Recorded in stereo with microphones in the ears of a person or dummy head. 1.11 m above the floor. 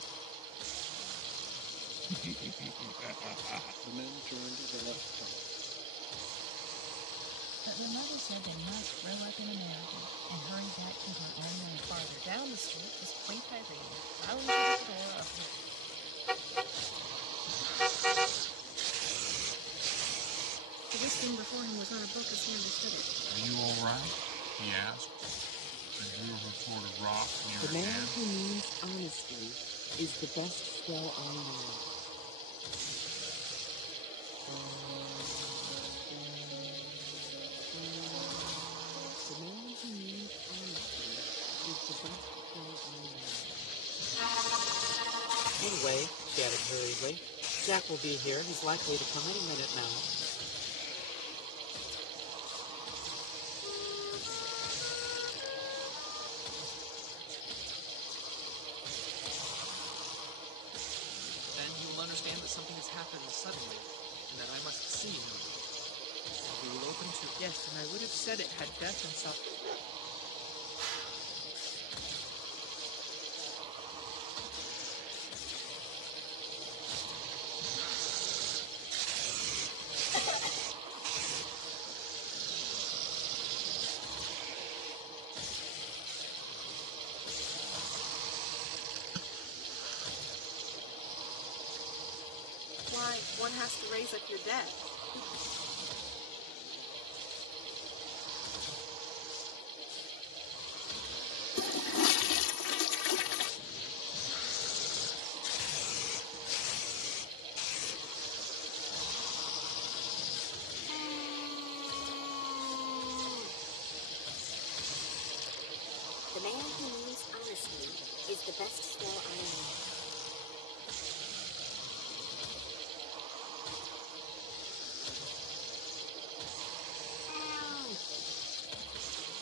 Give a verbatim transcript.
The men turned to the left side. But their mother said they must grow up in America and hurry back to her own land. Farther down the street was Queen Irene, piling to the store of her. The whistling before him was not a book as he understood it. Are you all right? He asked. And drew her toward a rock near the man hand. Who means honesty is the best spell I know. The man who means honesty is the best spell I know. Anyway, she added hurriedly, Jack will be here. He's likely to come any minute now. Something has happened suddenly, and that I must see him. And he will open to... Yes, and I would have said it had death and suffering. One has to raise up your dead. The man who means honesty is the best spell I know.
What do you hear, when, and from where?
2.1 s laughter: centre (ahead or behind)
3.8 s a man speaking: 40° right (ahead or behind)
7.7 s a woman speaking: 80° right
11.9 s a woman speaking: 55° right (ahead or behind)
14.5 s a car horn: centre (ahead or behind)
20.9 s a woman speaking: 85° right
23.3 s a man speaking: 85° right
27.6 s a woman speaking: 30° left (ahead or behind)
34.5 s a piano: 50° right (ahead or behind)
39.3 s a woman speaking: 20° right (ahead or behind)
44.2 s a violin: 85° left
45.6 s a man speaking: 40° left (ahead or behind)
53.6 s a flute: 80° left
61.5 s a man speaking: 75° right (ahead or behind)
67.4 s a woman speaking: 40° left (ahead or behind)
69.4 s a dog barking: 40° right (ahead or behind)
70.8 s a gunshot: 70° right (ahead or behind)
80.1 s a cough: 35° left (ahead or behind)
89.0 s a splash: 70° right (ahead or behind)
92.9 s a woman speaking: 65° left (ahead or behind)
101.6 s a toilet flushing: 70° left (ahead or behind)
110.9 s a scream: 55° left (ahead or behind)
116.3 s a woman speaking: 50° left (ahead or behind)
127.1 s a cat meowing: 45° left (ahead or behind)